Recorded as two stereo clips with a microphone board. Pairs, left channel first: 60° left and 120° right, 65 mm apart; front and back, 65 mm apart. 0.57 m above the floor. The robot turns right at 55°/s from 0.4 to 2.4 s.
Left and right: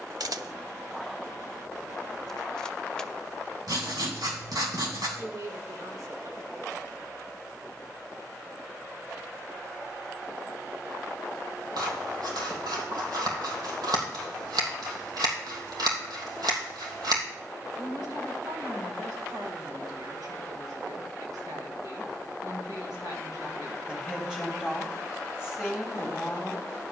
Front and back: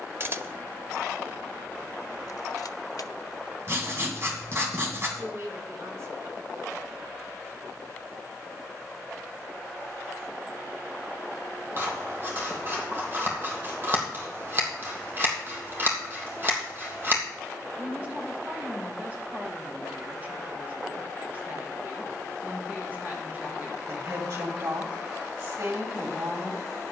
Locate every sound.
0.2 s a camera shutter: 130° right, 0.5 m; by 3.1 s 20° right, 0.5 m
3.7 s writing: 135° right, 2.5 m
5.2 s a woman speaking: 145° right, 1.6 m
11.8 s scissors: 125° right, 3 m
17.8 s a woman speaking: 120° right, 3.5 m
23.9 s a woman speaking: 160° left, 3.5 m